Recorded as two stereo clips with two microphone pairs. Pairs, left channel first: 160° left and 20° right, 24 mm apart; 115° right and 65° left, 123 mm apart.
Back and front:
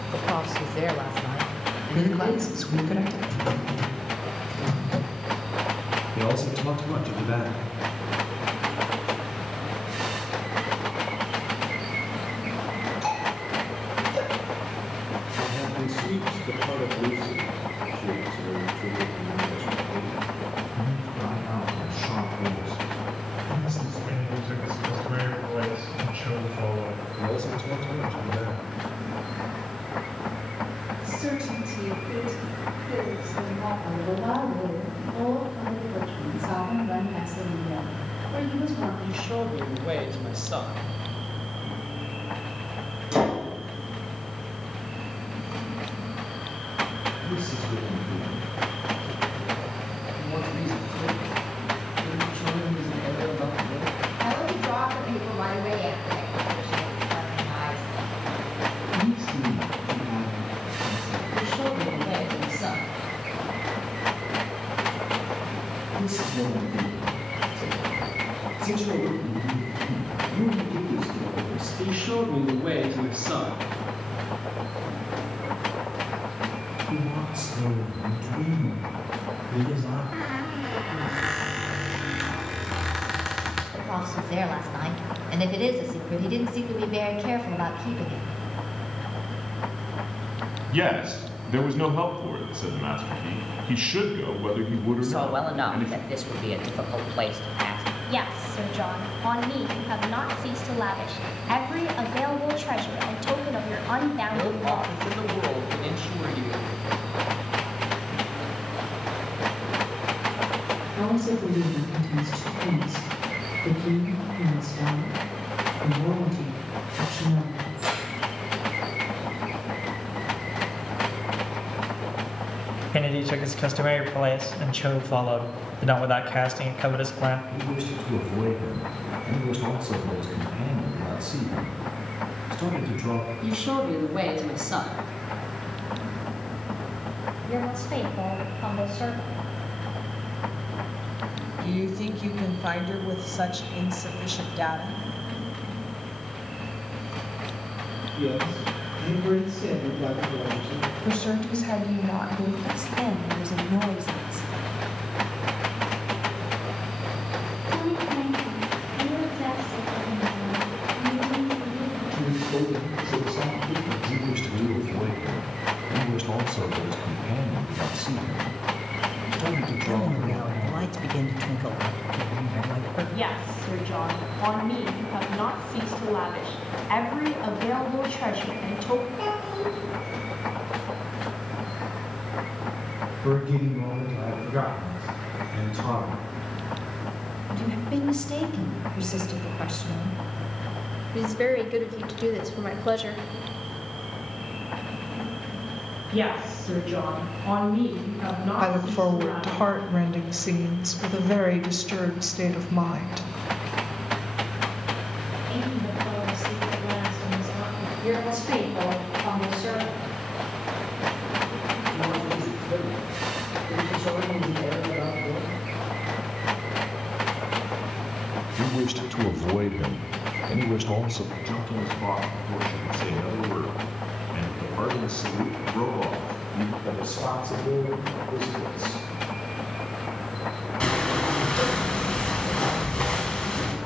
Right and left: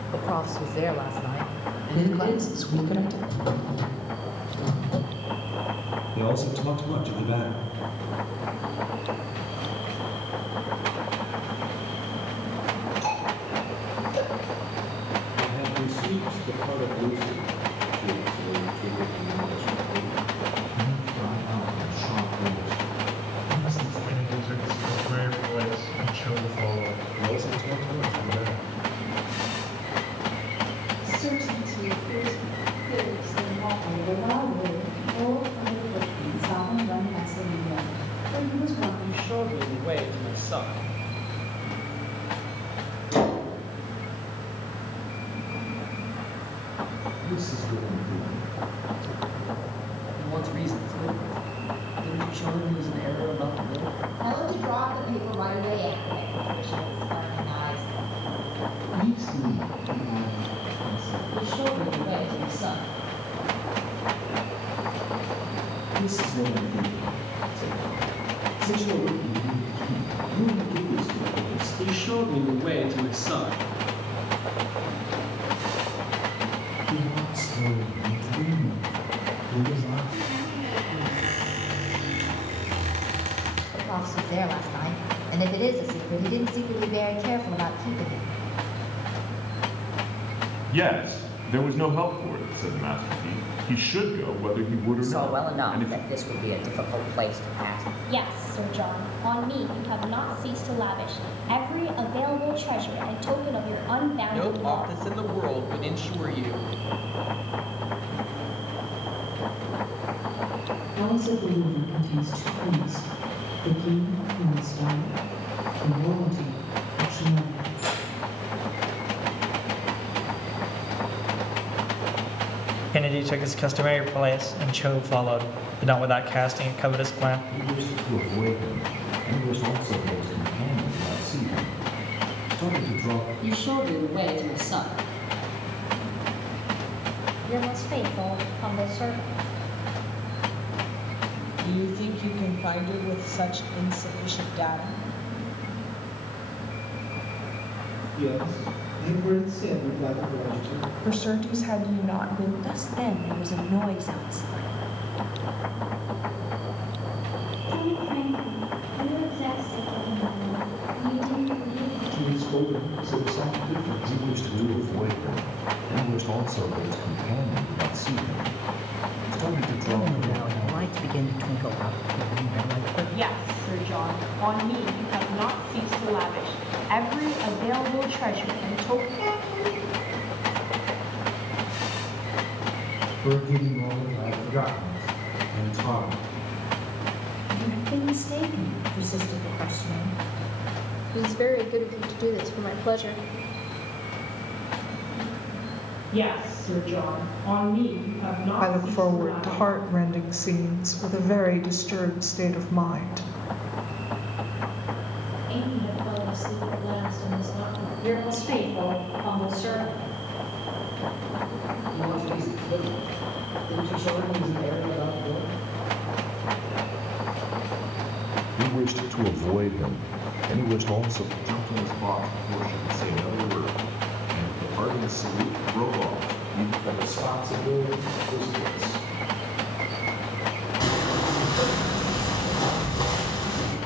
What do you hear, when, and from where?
0.1 s a woman speaking: 55° right, 1.1 m; by 3.0 s 165° left, 3 m
1.9 s a woman speaking: 140° right, 1.8 m
3.3 s a drawer: 135° right, 0.9 m
6.2 s a man speaking: 145° right, 3 m
13.0 s ticking: 90° right, 6.5 m
15.4 s a man speaking: 100° left, 5 m
20.8 s a man speaking: 105° left, 3 m
24.1 s a man speaking: 25° right, 4 m
27.2 s a man speaking: 115° left, 3.5 m
31.0 s a woman speaking: 70° right, 6.5 m
33.8 s a woman speaking: 70° right, 8 m
39.0 s a man speaking: straight ahead, 1.6 m
43.1 s a door slam: 75° right, 8.5 m
47.2 s a man speaking: 170° left, 3 m
50.2 s a man speaking: 150° left, 2.5 m
54.2 s a woman speaking: 10° left, 2 m
59.0 s a man speaking: 85° right, 2.5 m
61.3 s a man speaking: 95° left, 1.9 m
66.0 s a man speaking: 85° right, 8 m
71.8 s a man speaking: 25° right, 3 m
76.9 s a man speaking: 70° right, 7 m
80.1 s a squeak: 65° left, 1.2 m
83.7 s a woman speaking: 65° right, 1.8 m
90.7 s a man speaking: 10° right, 1.8 m
95.0 s a man speaking: 25° left, 1.4 m
98.1 s a woman speaking: 50° left, 1.7 m
104.3 s a woman speaking: 30° right, 1.2 m
111.0 s a woman speaking: 110° right, 5 m
117.8 s keys jangling: 80° right, 7.5 m
122.9 s a man speaking: 150° left, 1.2 m
127.5 s a man speaking: 45° right, 2.5 m
133.4 s a man speaking: 30° left, 2.5 m
137.5 s a woman speaking: 155° left, 1.3 m
141.6 s a woman speaking: 105° right, 1.3 m
148.2 s a man speaking: 90° right, 7.5 m
151.1 s a woman speaking: 165° left, 1.7 m
152.6 s a woman speaking: 15° right, 1.4 m
157.7 s a woman speaking: 90° right, 5.5 m
162.1 s a man speaking: 85° right, 8 m
164.1 s a man speaking: 5° left, 1.8 m
169.8 s a man speaking: 170° right, 1.0 m
173.1 s a woman speaking: 140° left, 2.0 m
179.2 s a child speaking: 105° right, 4 m
183.2 s a man speaking: 50° right, 8.5 m
187.5 s a woman speaking: straight behind, 1.5 m
191.1 s a woman speaking: 110° right, 1.0 m
196.1 s a woman speaking: 85° right, 4.5 m
198.6 s a woman speaking: 85° right, 1.1 m
205.5 s a woman speaking: 75° right, 8 m
208.0 s a woman speaking: 50° right, 5.5 m
211.9 s a man speaking: 90° right, 8.5 m
218.6 s a man speaking: 55° left, 0.9 m
221.3 s a man speaking: 130° left, 2 m
226.8 s a man speaking: 135° left, 5 m
230.8 s breathing: 170° right, 3 m